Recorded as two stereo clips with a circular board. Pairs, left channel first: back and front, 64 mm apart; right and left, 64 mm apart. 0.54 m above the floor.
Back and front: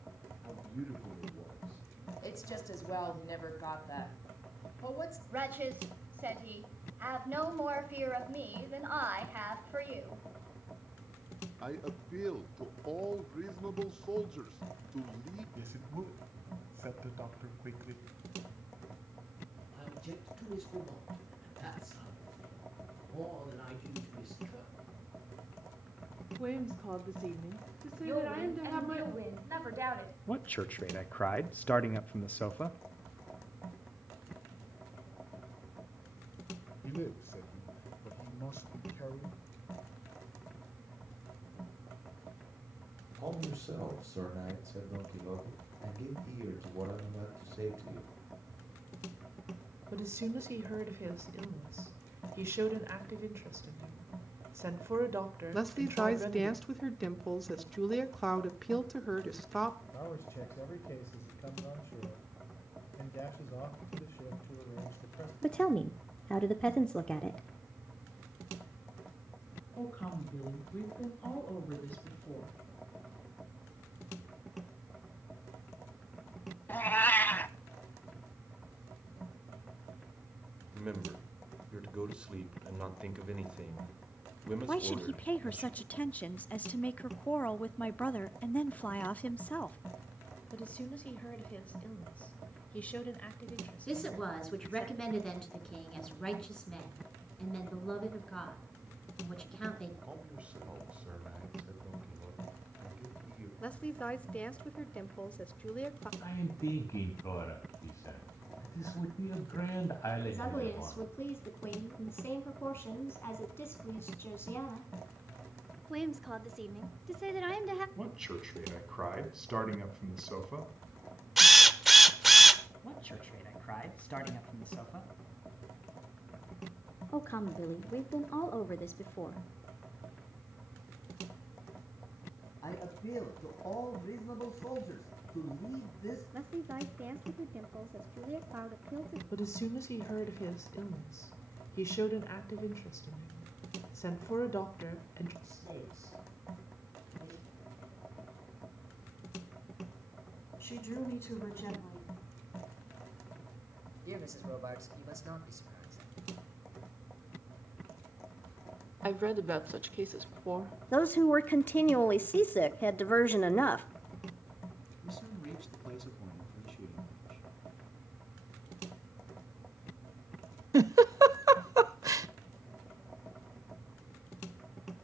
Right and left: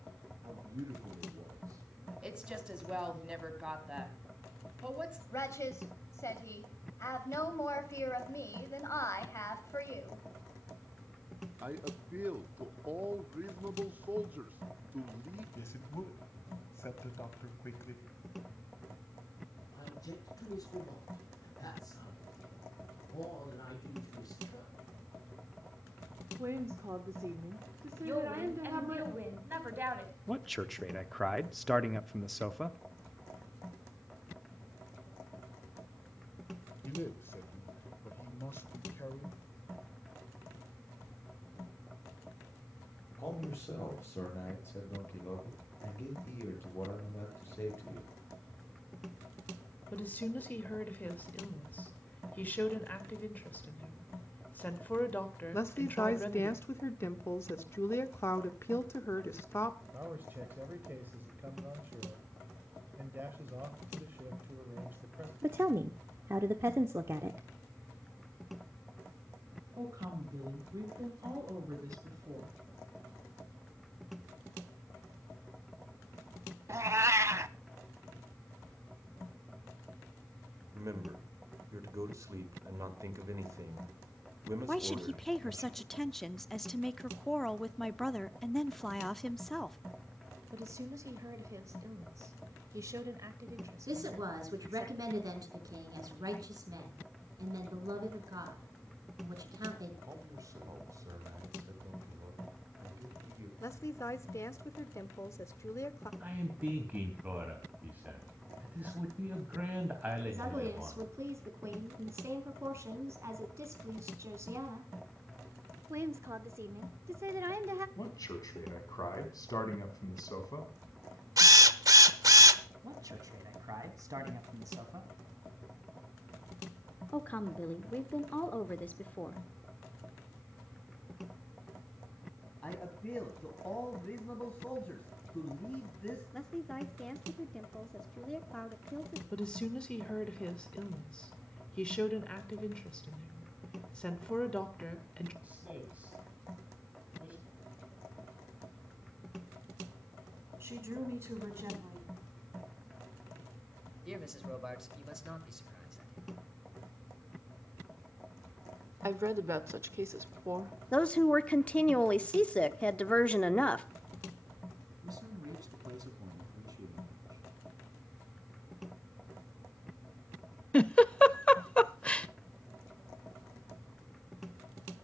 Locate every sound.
0.4 s a man speaking: 70° left, 3 m; by 1.9 s 105° left, 3 m
2.2 s a woman speaking: 165° left, 4 m
5.3 s a woman speaking: 55° right, 3.5 m
11.6 s a man speaking: 70° left, 0.9 m
15.6 s a man speaking: 45° right, 2.5 m
19.7 s a man speaking: 70° right, 8.5 m
26.4 s a woman speaking: 70° left, 1.6 m
28.1 s a woman speaking: 35° left, 4.5 m
30.3 s a man speaking: straight behind, 0.9 m
36.8 s a man speaking: 135° right, 1.7 m
43.2 s a man speaking: 40° right, 10 m
49.9 s a woman speaking: 30° right, 2.5 m
55.5 s a woman speaking: 95° right, 1.5 m
59.9 s a man speaking: 145° left, 2.0 m
65.4 s a woman speaking: 115° left, 1.0 m
69.8 s a woman speaking: 120° left, 8 m
76.7 s a cat meowing: 125° left, 0.7 m
80.7 s a man speaking: 70° left, 2 m
84.7 s a woman speaking: 170° right, 0.7 m
90.5 s a woman speaking: 115° left, 2.5 m
93.9 s a woman speaking: 100° left, 5 m
100.0 s a man speaking: 70° left, 4 m
103.6 s a woman speaking: 115° right, 1.2 m
106.2 s a man speaking: 150° left, 3 m
110.3 s a woman speaking: 130° left, 4.5 m
115.9 s a woman speaking: 85° left, 1.4 m
118.0 s a man speaking: 80° right, 4.5 m
121.4 s a drill: 85° left, 1.0 m
122.8 s a man speaking: 115° left, 3.5 m
127.1 s a woman speaking: 145° right, 1.2 m
132.6 s a man speaking: 160° right, 3 m
136.3 s a woman speaking: 20° right, 1.1 m
139.3 s a woman speaking: 160° right, 1.8 m
145.4 s a man speaking: 25° left, 4 m
150.6 s a woman speaking: 135° left, 5 m
154.1 s a man speaking: 10° left, 2.5 m
159.0 s a woman speaking: 55° left, 1.2 m
160.9 s a woman speaking: 145° right, 1.0 m
165.0 s a man speaking: 95° left, 4.5 m
170.7 s a giggle: 20° right, 0.5 m